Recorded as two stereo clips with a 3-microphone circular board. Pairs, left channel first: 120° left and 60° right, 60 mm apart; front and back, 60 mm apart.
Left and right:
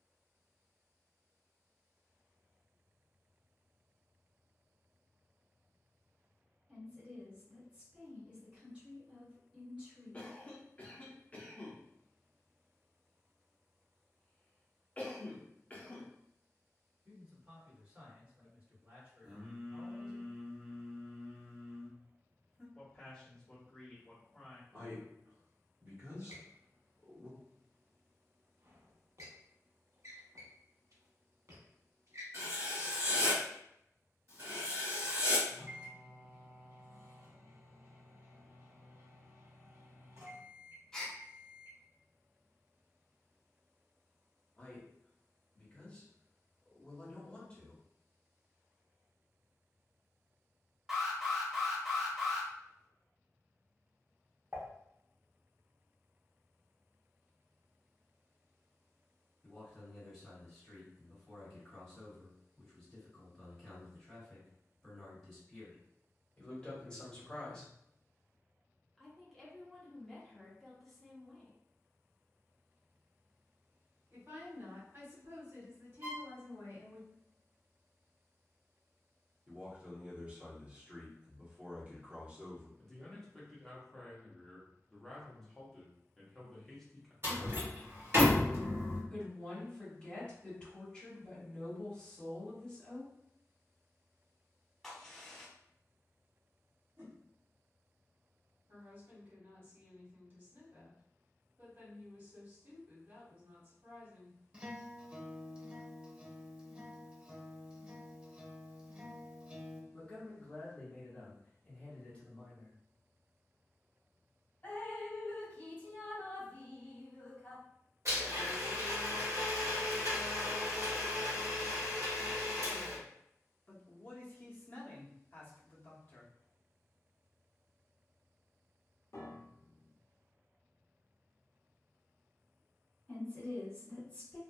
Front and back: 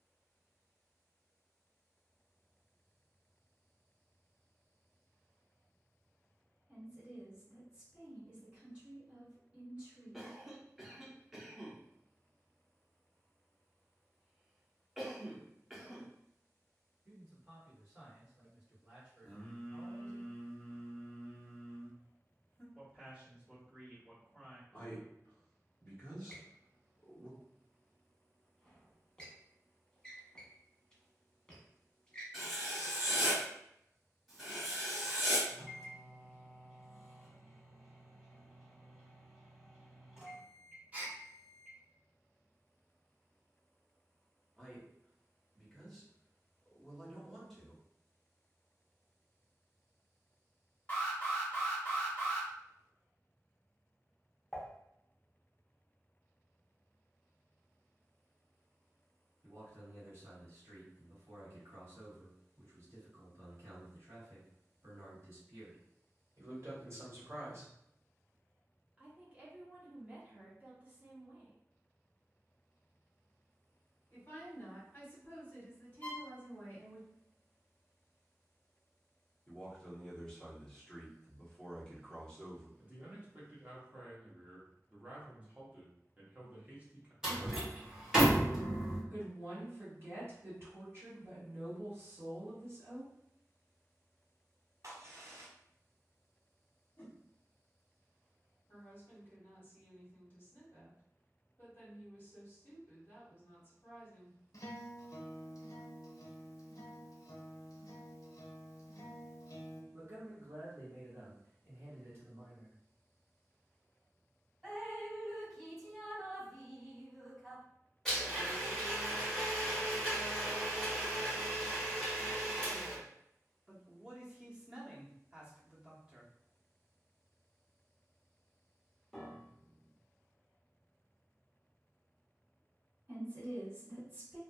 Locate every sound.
6.7 s a woman speaking: 115° right, 1.5 m
10.1 s a cough: 100° left, 0.8 m
17.1 s a man speaking: 120° right, 1.6 m
19.2 s singing: 50° right, 0.8 m
22.8 s a man speaking: 145° left, 1.1 m
24.7 s a man speaking: 65° right, 1.1 m
26.3 s a squeak: 75° right, 0.7 m
32.3 s writing: 85° right, 1.6 m
35.5 s a microwave: 100° right, 1.7 m
40.9 s a gasp: 175° right, 0.8 m
44.6 s a man speaking: 85° left, 0.9 m
50.9 s an alarm: 15° left, 0.9 m
54.5 s dishes clattering: 90° right, 0.8 m
59.4 s a man speaking: 155° right, 1.5 m
66.4 s a man speaking: 175° right, 1.3 m
69.0 s a woman speaking: 155° right, 0.8 m
74.1 s a woman speaking: 50° right, 1.6 m
76.0 s a violin: 45° right, 0.9 m
79.5 s a man speaking: 65° right, 0.9 m
82.8 s a man speaking: 165° right, 0.8 m
87.2 s a door slam: 105° right, 1.5 m
89.1 s a woman speaking: 175° right, 1.7 m
94.8 s a crack: 155° right, 0.9 m
97.0 s a whoosh: 45° right, 1.6 m
98.7 s a woman speaking: 40° right, 1.4 m
104.5 s a guitar: 10° left, 0.5 m
109.9 s a man speaking: straight behind, 1.1 m
114.6 s dripping: 95° left, 1.3 m
118.0 s a blender: 80° right, 1.2 m
123.7 s a man speaking: 120° left, 0.8 m
129.1 s a piano: 85° left, 0.5 m
133.1 s a woman speaking: 165° left, 1.5 m